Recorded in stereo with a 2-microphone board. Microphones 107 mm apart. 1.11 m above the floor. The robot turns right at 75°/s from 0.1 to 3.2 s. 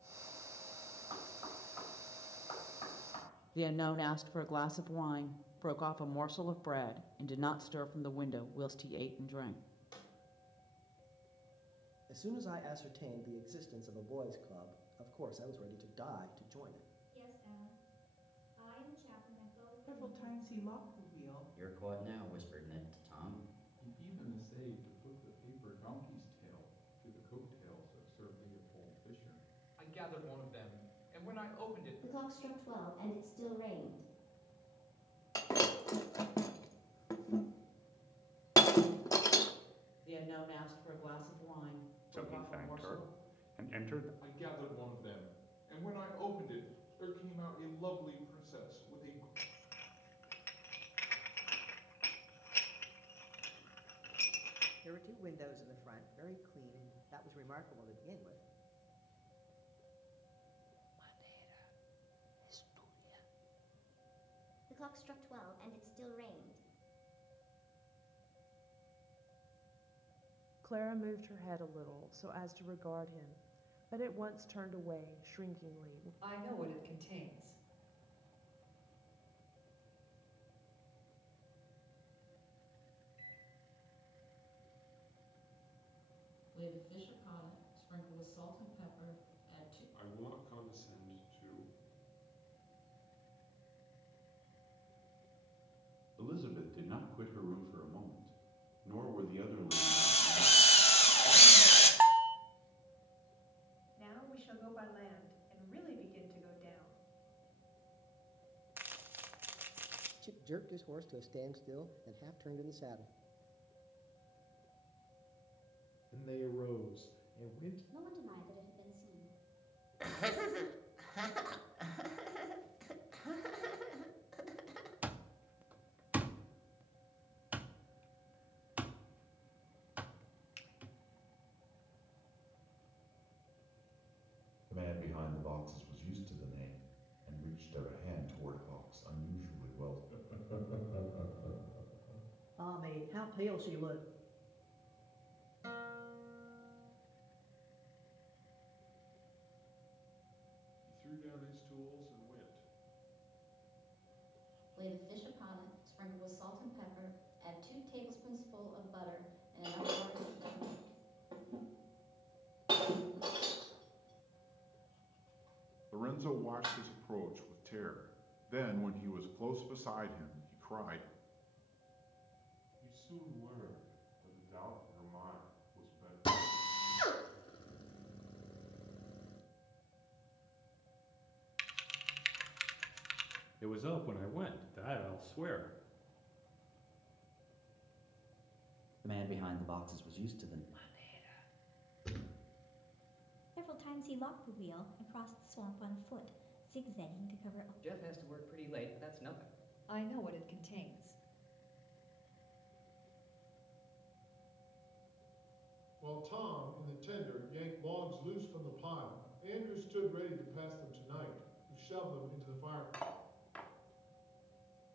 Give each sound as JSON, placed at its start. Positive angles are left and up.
{"t": 1.1, "sound": "knocking", "side_deg": -55, "distance_m": 6.0}
{"t": 3.5, "sound": "a woman speaking", "side_deg": 40, "distance_m": 0.5}
{"t": 9.9, "sound": "a snare drum", "side_deg": 45, "distance_m": 2.5}
{"t": 12.1, "sound": "a man speaking", "side_deg": -40, "distance_m": 0.9}
{"t": 17.1, "sound": "a woman speaking", "side_deg": -80, "distance_m": 4.0}
{"t": 19.9, "sound": "a woman speaking", "side_deg": 45, "distance_m": 2.5}
{"t": 21.6, "sound": "a man speaking", "side_deg": -15, "distance_m": 3.0}
{"t": 23.8, "sound": "a man speaking", "side_deg": 80, "distance_m": 3.5}
{"t": 29.8, "sound": "a man speaking", "side_deg": 15, "distance_m": 3.0}
{"t": 32.0, "sound": "a woman speaking", "side_deg": 60, "distance_m": 2.5}
{"t": 35.4, "sound": "breaking glass", "side_deg": 35, "distance_m": 0.8}
{"t": 40.0, "sound": "a woman speaking", "side_deg": 65, "distance_m": 3.5}
{"t": 42.1, "sound": "a man speaking", "side_deg": -15, "distance_m": 1.3}
{"t": 44.2, "sound": "a man speaking", "side_deg": 45, "distance_m": 3.0}
{"t": 49.4, "sound": "dishes clattering", "side_deg": 25, "distance_m": 0.8}
{"t": 54.8, "sound": "a man speaking", "side_deg": -30, "distance_m": 1.0}
{"t": 61.0, "sound": "whispering", "side_deg": -40, "distance_m": 0.5}
{"t": 64.7, "sound": "a woman speaking", "side_deg": 5, "distance_m": 1.9}
{"t": 70.6, "sound": "a woman speaking", "side_deg": -30, "distance_m": 0.6}
{"t": 76.2, "sound": "a woman speaking", "side_deg": -80, "distance_m": 3.5}
{"t": 83.2, "sound": "a microwave", "side_deg": 85, "distance_m": 1.2}
{"t": 86.5, "sound": "a woman speaking", "side_deg": 60, "distance_m": 6.0}
{"t": 89.9, "sound": "a man speaking", "side_deg": 70, "distance_m": 3.5}
{"t": 96.2, "sound": "a man speaking", "side_deg": -55, "distance_m": 3.5}
{"t": 99.7, "sound": "a drill", "side_deg": 70, "distance_m": 1.1}
{"t": 102.0, "sound": "a bell", "side_deg": -15, "distance_m": 0.6}
{"t": 104.0, "sound": "a woman speaking", "side_deg": 10, "distance_m": 3.0}
{"t": 108.8, "sound": "crumpling", "side_deg": -20, "distance_m": 0.7}
{"t": 110.2, "sound": "a man speaking", "side_deg": -40, "distance_m": 0.5}
{"t": 116.1, "sound": "a man speaking", "side_deg": 55, "distance_m": 0.8}
{"t": 117.9, "sound": "a woman speaking", "side_deg": -50, "distance_m": 2.5}
{"t": 120.0, "sound": "laughter", "side_deg": -5, "distance_m": 1.4}
{"t": 125.0, "sound": "an alarm clock", "side_deg": -15, "distance_m": 0.5}
{"t": 130.6, "sound": "a finger snap", "side_deg": 75, "distance_m": 0.9}
{"t": 134.7, "sound": "a man speaking", "side_deg": -80, "distance_m": 5.0}
{"t": 140.1, "sound": "laughter", "side_deg": 85, "distance_m": 4.0}
{"t": 142.6, "sound": "a man speaking", "side_deg": -40, "distance_m": 1.3}
{"t": 145.6, "sound": "a guitar", "side_deg": -30, "distance_m": 1.7}
{"t": 150.9, "sound": "a man speaking", "side_deg": 0, "distance_m": 1.3}
{"t": 154.8, "sound": "a woman speaking", "side_deg": -45, "distance_m": 4.0}
{"t": 159.6, "sound": "breaking glass", "side_deg": -45, "distance_m": 5.0}
{"t": 165.9, "sound": "a man speaking", "side_deg": -20, "distance_m": 1.3}
{"t": 172.8, "sound": "a man speaking", "side_deg": -45, "distance_m": 4.5}
{"t": 176.2, "sound": "a drill", "side_deg": 50, "distance_m": 1.2}
{"t": 181.6, "sound": "typing on a keyboard", "side_deg": 0, "distance_m": 0.7}
{"t": 183.6, "sound": "a man speaking", "side_deg": 5, "distance_m": 1.0}
{"t": 189.0, "sound": "a man speaking", "side_deg": -55, "distance_m": 1.3}
{"t": 190.7, "sound": "whispering", "side_deg": 20, "distance_m": 2.5}
{"t": 192.1, "sound": "a thud", "side_deg": 5, "distance_m": 1.6}
{"t": 193.6, "sound": "a woman speaking", "side_deg": 60, "distance_m": 1.2}
{"t": 197.8, "sound": "a man speaking", "side_deg": 10, "distance_m": 1.9}
{"t": 199.9, "sound": "a woman speaking", "side_deg": 70, "distance_m": 1.3}
{"t": 206.0, "sound": "a man speaking", "side_deg": -90, "distance_m": 3.0}
{"t": 212.9, "sound": "cutlery clinking", "side_deg": 10, "distance_m": 1.2}